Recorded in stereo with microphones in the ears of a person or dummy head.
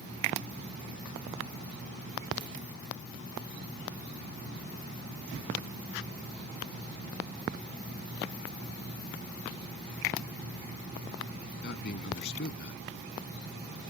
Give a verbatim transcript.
Not being understood.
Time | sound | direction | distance
11.6 | a man speaking | 60° left (ahead or behind) | ?